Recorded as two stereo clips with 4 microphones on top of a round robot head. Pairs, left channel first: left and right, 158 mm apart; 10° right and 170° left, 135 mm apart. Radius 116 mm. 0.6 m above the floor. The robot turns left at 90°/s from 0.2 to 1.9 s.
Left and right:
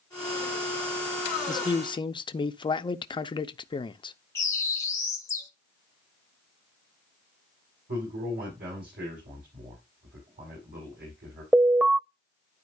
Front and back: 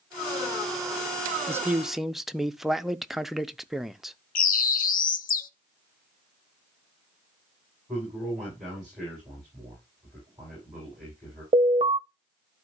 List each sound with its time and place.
1.5 s a man speaking: 125° left, 0.6 m; by 4.2 s 85° left, 0.6 m
4.3 s a bird: 15° left, 0.8 m
7.9 s a man speaking: 105° right, 7 m
11.5 s an alarm: 165° right, 0.9 m